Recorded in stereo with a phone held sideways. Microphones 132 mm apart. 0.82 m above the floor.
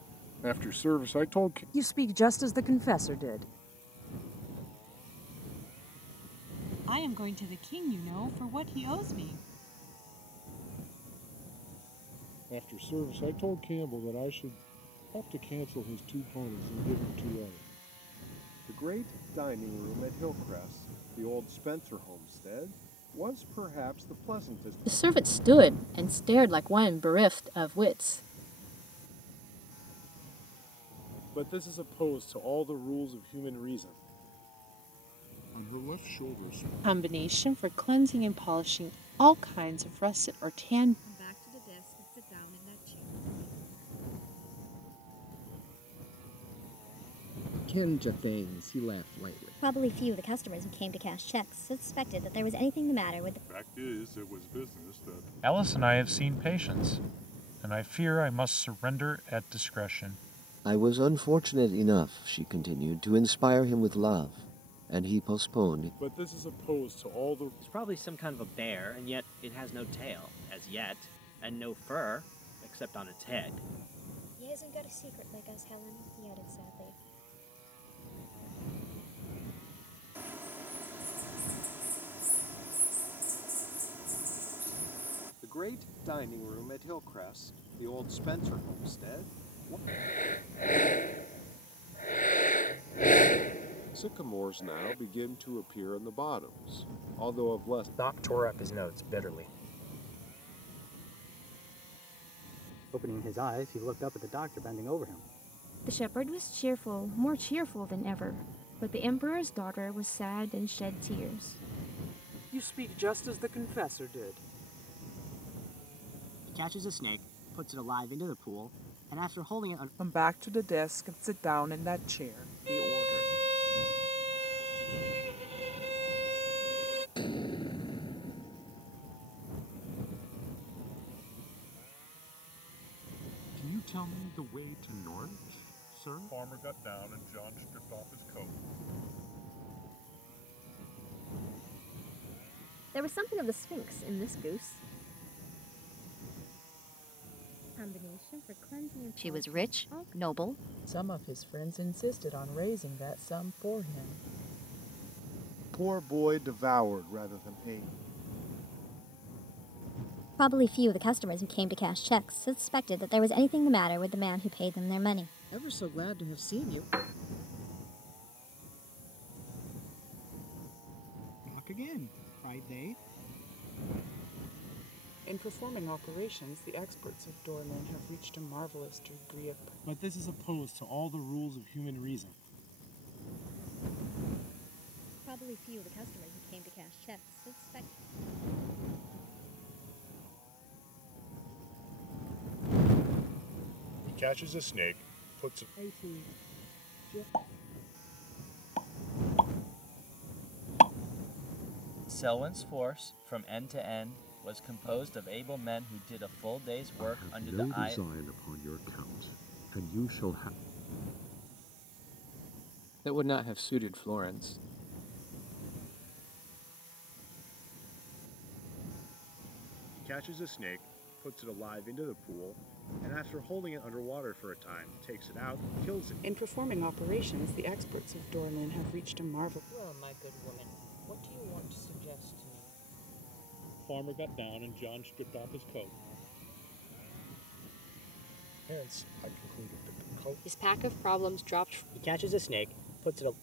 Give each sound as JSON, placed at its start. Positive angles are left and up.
{"t": 0.4, "sound": "a man speaking", "side_deg": 15}
{"t": 1.7, "sound": "a woman speaking", "side_deg": 25}
{"t": 6.9, "sound": "a woman speaking", "side_deg": -50}
{"t": 12.5, "sound": "a man speaking", "side_deg": 50}
{"t": 18.7, "sound": "a man speaking", "side_deg": -60}
{"t": 24.9, "sound": "a woman speaking", "side_deg": -35}
{"t": 31.4, "sound": "a man speaking", "side_deg": 40}
{"t": 35.5, "sound": "a man speaking", "side_deg": 80}
{"t": 36.8, "sound": "a woman speaking", "side_deg": -55}
{"t": 41.0, "sound": "a woman speaking", "side_deg": 85}
{"t": 47.7, "sound": "a man speaking", "side_deg": 45}
{"t": 49.6, "sound": "a woman speaking", "side_deg": 60}
{"t": 53.5, "sound": "a man speaking", "side_deg": 10}
{"t": 55.4, "sound": "a man speaking", "side_deg": -10}
{"t": 60.6, "sound": "a man speaking", "side_deg": -35}
{"t": 66.0, "sound": "a man speaking", "side_deg": 45}
{"t": 67.6, "sound": "a man speaking", "side_deg": 10}
{"t": 74.4, "sound": "a woman speaking", "side_deg": 65}
{"t": 80.2, "sound": "a bird", "side_deg": -15}
{"t": 85.4, "sound": "a man speaking", "side_deg": 40}
{"t": 89.9, "sound": "breathing", "side_deg": 80}
{"t": 94.0, "sound": "a man speaking", "side_deg": 40}
{"t": 98.0, "sound": "a man speaking", "side_deg": 25}
{"t": 102.9, "sound": "a man speaking", "side_deg": -25}
{"t": 105.9, "sound": "a woman speaking", "side_deg": 10}
{"t": 112.5, "sound": "a woman speaking", "side_deg": -15}
{"t": 116.5, "sound": "a man speaking", "side_deg": -35}
{"t": 120.0, "sound": "a woman speaking", "side_deg": -20}
{"t": 122.7, "sound": "a violin", "side_deg": -50}
{"t": 127.2, "sound": "an explosion", "side_deg": 35}
{"t": 133.6, "sound": "a man speaking", "side_deg": 35}
{"t": 136.2, "sound": "a man speaking", "side_deg": 20}
{"t": 142.9, "sound": "a woman speaking", "side_deg": -15}
{"t": 147.8, "sound": "a woman speaking", "side_deg": -10}
{"t": 149.2, "sound": "a woman speaking", "side_deg": 10}
{"t": 150.9, "sound": "a woman speaking", "side_deg": 35}
{"t": 155.6, "sound": "a man speaking", "side_deg": -30}
{"t": 160.4, "sound": "a woman speaking", "side_deg": 35}
{"t": 165.5, "sound": "a man speaking", "side_deg": 45}
{"t": 166.9, "sound": "a piano", "side_deg": -20}
{"t": 171.4, "sound": "a man speaking", "side_deg": 80}
{"t": 175.3, "sound": "a woman speaking", "side_deg": 50}
{"t": 179.9, "sound": "a man speaking", "side_deg": 65}
{"t": 185.3, "sound": "a woman speaking", "side_deg": -5}
{"t": 194.1, "sound": "a man speaking", "side_deg": -75}
{"t": 195.8, "sound": "a woman speaking", "side_deg": 80}
{"t": 197.3, "sound": "a pop", "side_deg": 65}
{"t": 202.1, "sound": "a man speaking", "side_deg": 5}
{"t": 207.0, "sound": "a man speaking", "side_deg": 30}
{"t": 213.1, "sound": "a man speaking", "side_deg": 40}
{"t": 220.0, "sound": "a man speaking", "side_deg": 10}
{"t": 226.2, "sound": "a woman speaking", "side_deg": -75}
{"t": 229.7, "sound": "a woman speaking", "side_deg": 55}
{"t": 233.8, "sound": "a man speaking", "side_deg": 55}
{"t": 238.7, "sound": "a man speaking", "side_deg": -70}
{"t": 240.4, "sound": "a woman speaking", "side_deg": 65}
{"t": 241.9, "sound": "a man speaking", "side_deg": 70}